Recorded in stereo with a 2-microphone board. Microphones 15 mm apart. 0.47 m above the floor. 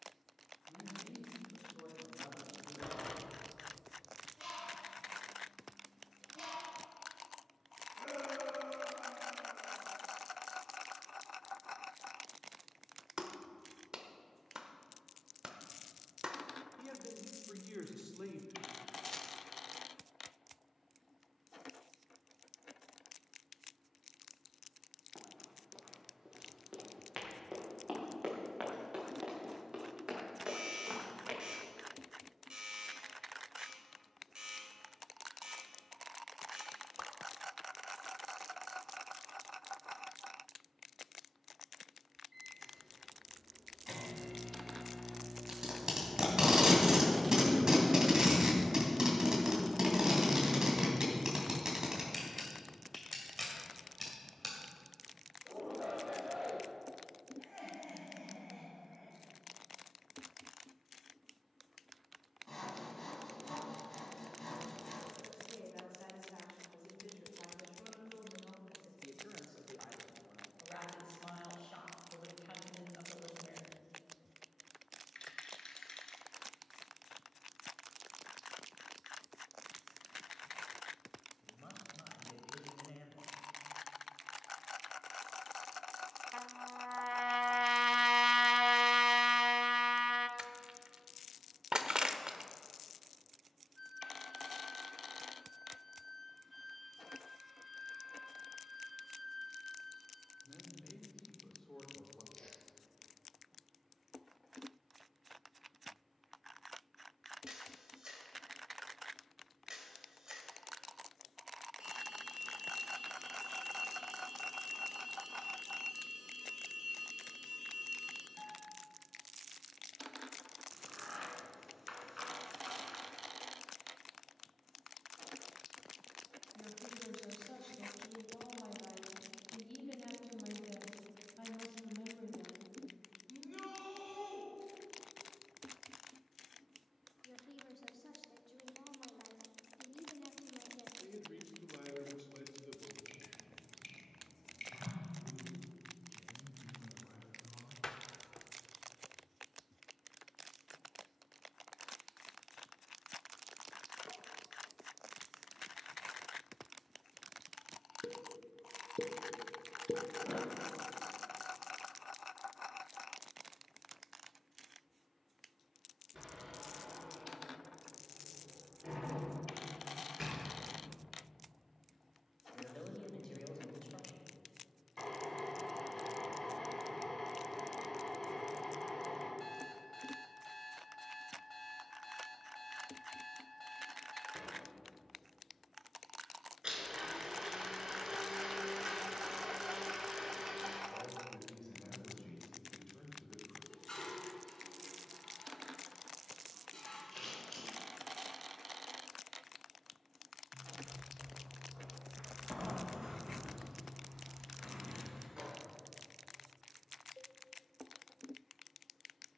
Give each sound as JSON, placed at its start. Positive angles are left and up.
{"t": 0.7, "sound": "a man speaking", "side_deg": -80, "distance_m": 4.0}
{"t": 2.8, "sound": "a door slam", "side_deg": 35, "distance_m": 1.6}
{"t": 4.4, "sound": "a bird", "side_deg": -30, "distance_m": 4.5}
{"t": 8.0, "sound": "a shout", "side_deg": 20, "distance_m": 4.0}
{"t": 13.2, "sound": "a clap", "side_deg": -55, "distance_m": 0.9}
{"t": 16.8, "sound": "a man speaking", "side_deg": -25, "distance_m": 1.1}
{"t": 19.1, "sound": "a rattle", "side_deg": 35, "distance_m": 0.6}
{"t": 25.1, "sound": "running footsteps", "side_deg": -45, "distance_m": 4.0}
{"t": 30.4, "sound": "a doorbell", "side_deg": -55, "distance_m": 2.5}
{"t": 37.0, "sound": "a whoosh", "side_deg": -5, "distance_m": 0.6}
{"t": 42.3, "sound": "a microwave", "side_deg": -10, "distance_m": 3.0}
{"t": 45.5, "sound": "tape being pulled", "side_deg": -50, "distance_m": 2.5}
{"t": 52.1, "sound": "a camera shutter", "side_deg": 5, "distance_m": 2.5}
{"t": 55.5, "sound": "a shout", "side_deg": -50, "distance_m": 2.0}
{"t": 57.4, "sound": "laughter", "side_deg": -25, "distance_m": 3.5}
{"t": 62.5, "sound": "sawing", "side_deg": 15, "distance_m": 1.0}
{"t": 65.2, "sound": "a woman speaking", "side_deg": -55, "distance_m": 4.0}
{"t": 69.0, "sound": "a man speaking", "side_deg": 15, "distance_m": 1.0}
{"t": 70.6, "sound": "a woman speaking", "side_deg": 55, "distance_m": 2.5}
{"t": 75.2, "sound": "a rattle", "side_deg": 60, "distance_m": 1.0}
{"t": 81.4, "sound": "a man speaking", "side_deg": 65, "distance_m": 1.8}
{"t": 86.3, "sound": "a trumpet", "side_deg": -40, "distance_m": 0.6}
{"t": 90.4, "sound": "crushing", "side_deg": -55, "distance_m": 0.7}
{"t": 93.8, "sound": "a flute", "side_deg": -5, "distance_m": 1.2}
{"t": 100.4, "sound": "a man speaking", "side_deg": 35, "distance_m": 1.6}
{"t": 102.3, "sound": "a whoosh", "side_deg": 50, "distance_m": 2.5}
{"t": 107.5, "sound": "a camera shutter", "side_deg": -50, "distance_m": 2.0}
{"t": 111.8, "sound": "an alarm", "side_deg": -50, "distance_m": 1.7}
{"t": 118.4, "sound": "a guitar", "side_deg": -10, "distance_m": 2.5}
{"t": 120.7, "sound": "a crack", "side_deg": -20, "distance_m": 1.6}
{"t": 126.5, "sound": "a woman speaking", "side_deg": 40, "distance_m": 2.5}
{"t": 133.3, "sound": "a shout", "side_deg": -10, "distance_m": 4.0}
{"t": 137.2, "sound": "a woman speaking", "side_deg": 5, "distance_m": 0.9}
{"t": 141.0, "sound": "a man speaking", "side_deg": -10, "distance_m": 1.4}
{"t": 143.1, "sound": "dripping", "side_deg": 35, "distance_m": 1.6}
{"t": 145.2, "sound": "a man speaking", "side_deg": 25, "distance_m": 4.5}
{"t": 147.8, "sound": "a door slam", "side_deg": 35, "distance_m": 0.5}
{"t": 154.1, "sound": "tapping", "side_deg": -65, "distance_m": 1.0}
{"t": 158.0, "sound": "a pop", "side_deg": 80, "distance_m": 1.3}
{"t": 160.2, "sound": "a thud", "side_deg": 60, "distance_m": 1.1}
{"t": 166.1, "sound": "a door slam", "side_deg": -30, "distance_m": 5.0}
{"t": 172.5, "sound": "a man speaking", "side_deg": 60, "distance_m": 2.5}
{"t": 175.0, "sound": "a drill", "side_deg": 25, "distance_m": 2.5}
{"t": 179.4, "sound": "an alarm clock", "side_deg": 25, "distance_m": 1.5}
{"t": 184.3, "sound": "dishes clattering", "side_deg": -15, "distance_m": 1.0}
{"t": 186.6, "sound": "a blender", "side_deg": -50, "distance_m": 2.5}
{"t": 190.9, "sound": "a man speaking", "side_deg": 40, "distance_m": 2.5}
{"t": 193.7, "sound": "dishes clattering", "side_deg": 35, "distance_m": 3.5}
{"t": 197.1, "sound": "scissors", "side_deg": 25, "distance_m": 4.5}
{"t": 200.5, "sound": "a zipper", "side_deg": -75, "distance_m": 3.5}
{"t": 205.4, "sound": "a microwave", "side_deg": -55, "distance_m": 3.5}
{"t": 207.2, "sound": "a cowbell", "side_deg": 0, "distance_m": 1.0}